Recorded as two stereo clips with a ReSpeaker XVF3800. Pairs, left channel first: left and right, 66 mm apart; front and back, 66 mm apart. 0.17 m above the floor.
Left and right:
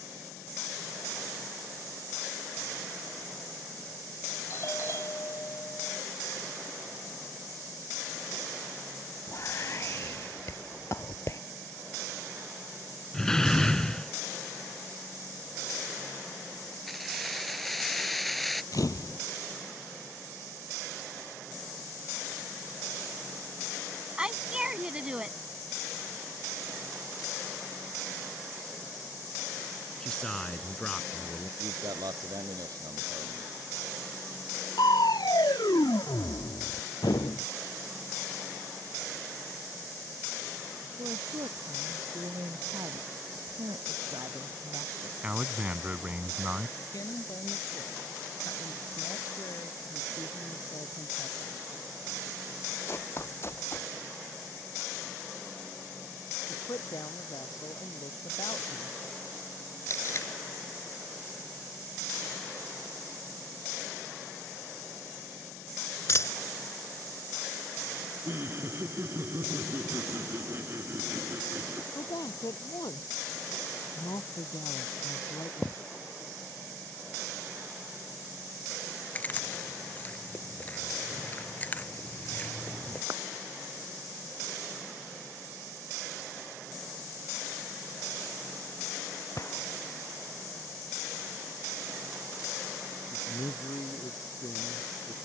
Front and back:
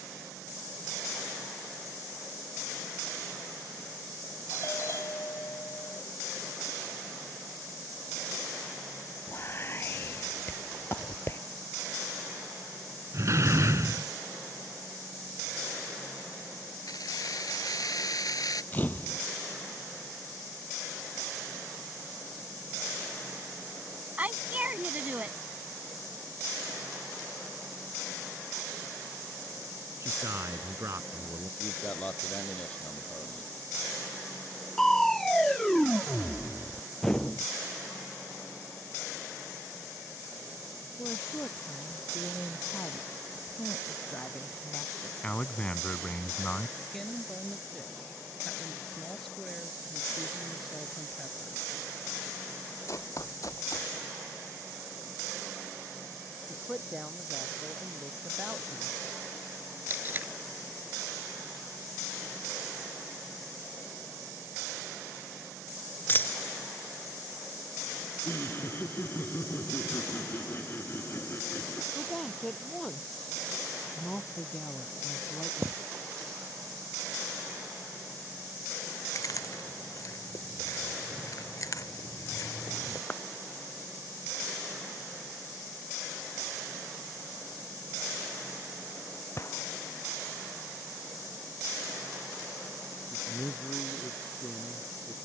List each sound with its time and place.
4.5 s a doorbell: 45° left
9.3 s whispering: 50° left
13.1 s a door slam: 170° left
16.9 s keys jangling: straight ahead
18.7 s a camera shutter: 60° left
24.2 s a woman speaking: 150° right
30.0 s a man speaking: 165° left
31.6 s a man speaking: 70° right
34.8 s crushing: 85° left
41.0 s a woman speaking: 65° right
45.2 s a man speaking: 45° right
46.8 s a woman speaking: 85° left
52.9 s running footsteps: 40° left
56.5 s a woman speaking: 100° left
59.9 s tape being pulled: 130° left
66.1 s a dropped coin: 55° left
68.2 s laughter: 45° right
71.9 s a woman speaking: 85° left
75.6 s a thud: 150° left
79.2 s chewing: 25° left
83.1 s a clap: 60° right
89.4 s a gunshot: 50° left
93.1 s a man speaking: 65° left